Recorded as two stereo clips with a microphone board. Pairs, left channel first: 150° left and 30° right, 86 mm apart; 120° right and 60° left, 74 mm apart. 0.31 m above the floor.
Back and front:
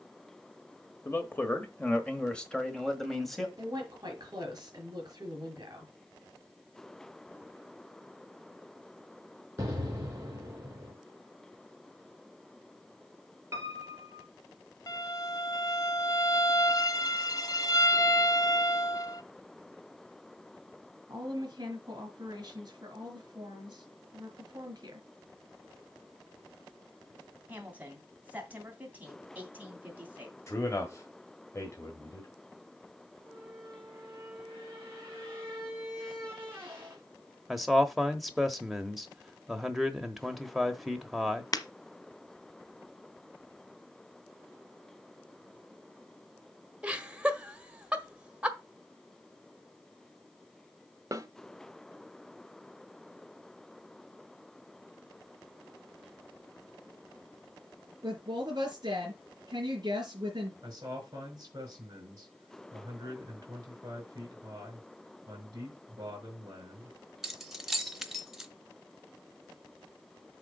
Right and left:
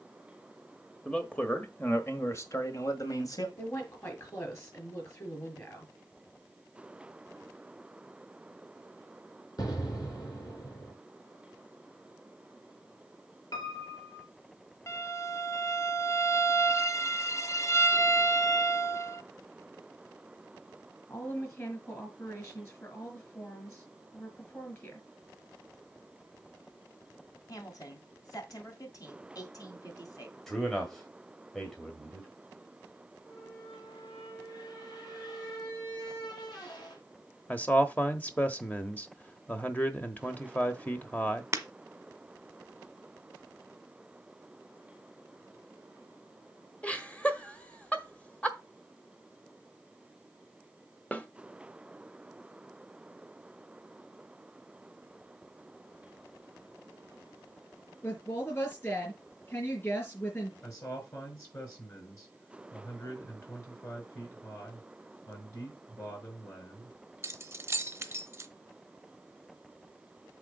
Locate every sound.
1.1 s a man speaking: 170° left, 1.2 m; by 3.5 s 120° right, 1.8 m
3.6 s a woman speaking: 70° right, 5 m
9.6 s an explosion: 85° right, 4 m
13.5 s a piano: 85° right, 1.8 m
14.9 s a violin: 170° right, 0.7 m
21.1 s a woman speaking: 70° right, 4 m
27.5 s a woman speaking: 95° right, 2.5 m
30.5 s a man speaking: 160° left, 1.8 m
33.2 s a squeak: 95° right, 2.5 m
37.5 s a man speaking: 115° right, 1.0 m
41.5 s breaking glass: 110° left, 1.1 m
46.8 s laughter: 80° right, 1.3 m
51.1 s a snare drum: 55° right, 1.0 m
58.0 s a woman speaking: 60° right, 4.5 m
60.6 s a man speaking: 75° right, 5.5 m
67.2 s keys jangling: 55° left, 0.8 m